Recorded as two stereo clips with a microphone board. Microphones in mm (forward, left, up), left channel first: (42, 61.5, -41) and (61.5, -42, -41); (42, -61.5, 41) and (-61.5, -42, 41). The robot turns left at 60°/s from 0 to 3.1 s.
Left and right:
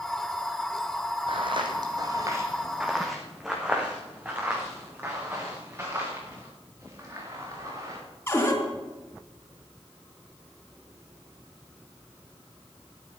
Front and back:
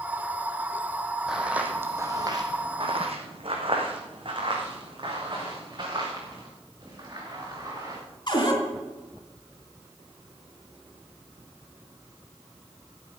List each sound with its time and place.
1.3 s footsteps: 105° right, 2 m; by 8.0 s 135° right, 7 m
8.3 s a cupboard door: 35° left, 3.5 m